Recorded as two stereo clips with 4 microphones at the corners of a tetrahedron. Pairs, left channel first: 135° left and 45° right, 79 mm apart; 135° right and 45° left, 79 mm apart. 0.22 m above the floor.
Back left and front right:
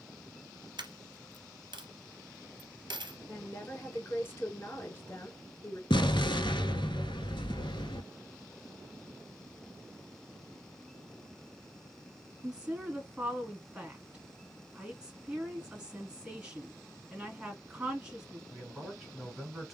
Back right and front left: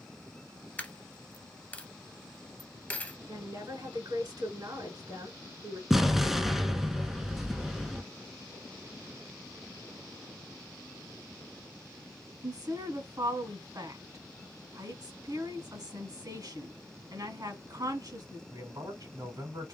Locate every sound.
0.8 s a dropped coin: 65° right, 0.7 m
3.3 s a woman speaking: 80° left, 2.5 m
5.9 s an explosion: 135° left, 0.8 m
12.4 s a woman speaking: 30° left, 2 m
18.5 s a man speaking: 40° left, 2.5 m